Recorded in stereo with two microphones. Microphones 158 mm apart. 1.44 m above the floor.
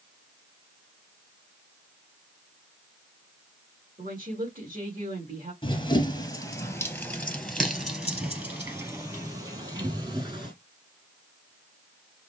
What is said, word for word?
When she looked at Jehu and beheld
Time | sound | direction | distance
4.0 | a woman speaking | 65° right (ahead or behind) | 2.5 m
5.6 | running footsteps | 30° left (ahead or behind) | 1.6 m